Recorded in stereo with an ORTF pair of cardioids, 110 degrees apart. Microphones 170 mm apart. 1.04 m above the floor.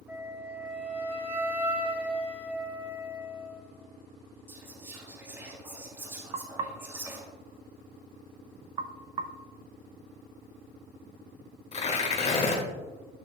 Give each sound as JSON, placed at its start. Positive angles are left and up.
{"t": 0.1, "sound": "a flute", "azimuth_deg": -10, "distance_m": 1.3}
{"t": 4.5, "sound": "whispering", "azimuth_deg": -15, "distance_m": 1.4}
{"t": 6.3, "sound": "knocking", "azimuth_deg": -35, "distance_m": 0.5}
{"t": 11.7, "sound": "tearing paper", "azimuth_deg": 40, "distance_m": 2.0}